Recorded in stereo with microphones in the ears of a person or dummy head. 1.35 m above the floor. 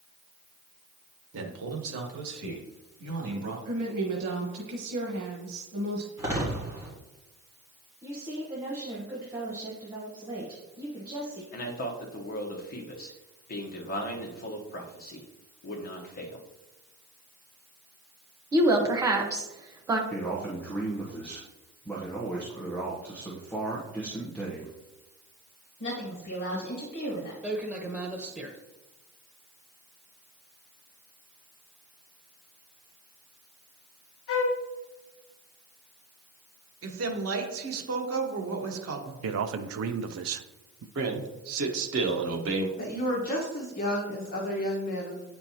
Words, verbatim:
Then pulled himself to his feet, yawning wrong. Permit me, madame, to kiss your hands, the most... You see, the notion of good fellowship develops late. You could just see... And I thought that the world of Phoebus, being divine and full of prophecy, would not fail. You will, perhaps, but... He often dreamed of this, but had always put it off to some far distant day. Nothing must be allowed to interfere with that. Spoken like a man of spirit. Is them lights he spoke of, or what was called? He had often dreamed of this. Friend, sit still and obey. That you are just as young as other young men,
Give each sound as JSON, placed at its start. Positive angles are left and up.
{"t": 1.3, "sound": "a man speaking", "side_deg": -80, "distance_m": 1.2}
{"t": 3.6, "sound": "a woman speaking", "side_deg": -60, "distance_m": 1.1}
{"t": 6.2, "sound": "a door slam", "side_deg": -20, "distance_m": 2.5}
{"t": 8.0, "sound": "a woman speaking", "side_deg": -15, "distance_m": 1.4}
{"t": 11.5, "sound": "a man speaking", "side_deg": 50, "distance_m": 1.0}
{"t": 18.5, "sound": "a woman speaking", "side_deg": -25, "distance_m": 1.0}
{"t": 20.1, "sound": "a man speaking", "side_deg": 5, "distance_m": 0.9}
{"t": 25.8, "sound": "a woman speaking", "side_deg": 45, "distance_m": 1.7}
{"t": 27.4, "sound": "a man speaking", "side_deg": -10, "distance_m": 0.8}
{"t": 34.3, "sound": "a flute", "side_deg": 65, "distance_m": 0.6}
{"t": 36.8, "sound": "a woman speaking", "side_deg": -70, "distance_m": 1.1}
{"t": 39.2, "sound": "a man speaking", "side_deg": -85, "distance_m": 0.5}
{"t": 41.0, "sound": "a man speaking", "side_deg": -75, "distance_m": 0.9}
{"t": 42.8, "sound": "a woman speaking", "side_deg": 50, "distance_m": 1.3}